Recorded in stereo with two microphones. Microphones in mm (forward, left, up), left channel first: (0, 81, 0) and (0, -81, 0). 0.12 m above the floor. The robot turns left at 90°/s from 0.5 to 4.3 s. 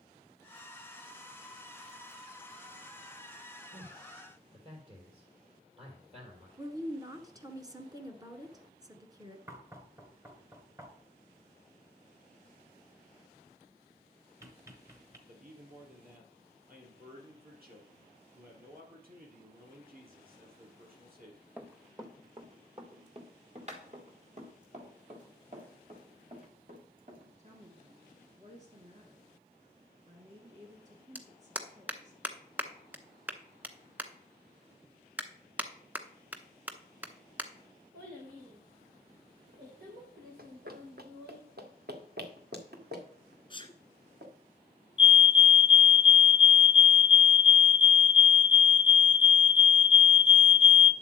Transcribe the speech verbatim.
The fact is, I found my... Will you not tell me something about it? Said the curate. But even more than that, I am burdened for children who have no opportunity of knowing Jesus as their personal Savior. Tell me, what is the matter? I may be able to hint at some things. Hola, amigo. Estamos presentando hoy.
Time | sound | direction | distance
3.7 | a man speaking | 65° right (ahead or behind) | 3.5 m
6.6 | a woman speaking | 20° right (ahead or behind) | 1.2 m
9.5 | knocking | 20° right (ahead or behind) | 1.3 m
15.3 | a man speaking | 65° right (ahead or behind) | 4 m
21.6 | running footsteps | 10° right (ahead or behind) | 1.7 m
27.4 | a woman speaking | 45° right (ahead or behind) | 2.5 m
31.1 | a clap | 10° right (ahead or behind) | 0.9 m
37.9 | a child speaking | 65° right (ahead or behind) | 4 m
40.4 | running footsteps | 65° right (ahead or behind) | 1.3 m
43.5 | a sneeze | 30° left (ahead or behind) | 1.5 m
45.0 | a fire alarm | 25° left (ahead or behind) | 2 m